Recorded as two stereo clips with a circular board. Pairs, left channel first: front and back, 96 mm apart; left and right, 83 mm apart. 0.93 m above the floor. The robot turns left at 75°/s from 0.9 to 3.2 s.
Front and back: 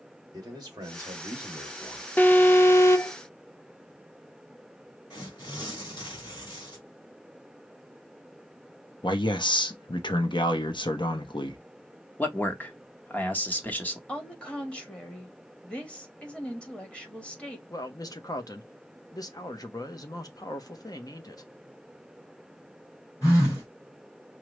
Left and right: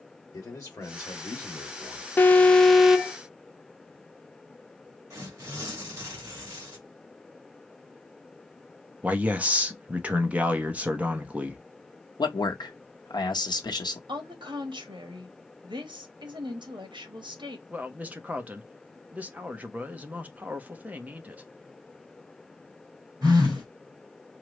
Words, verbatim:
It and his friends had reason to inform. Why, yes, returned Galliard sardonically. What work? I asked suspiciously. On the contrary, this is an intellectual state. Well, Mister Carlton, this algebra is a most powerful thing, ain't it?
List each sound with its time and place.
0.3 s a man speaking: 135° left, 1.8 m; by 2.1 s 45° left, 1.8 m
2.2 s an alarm: 50° left, 0.6 m; by 3.2 s 25° right, 0.6 m
5.1 s tearing paper: 40° right, 2 m
9.0 s a man speaking: 20° right, 0.7 m
12.2 s a man speaking: 70° left, 0.9 m
14.1 s a woman speaking: 80° right, 1.2 m
17.7 s a man speaking: 25° right, 0.7 m
23.2 s a phone buzzing: 55° right, 2.5 m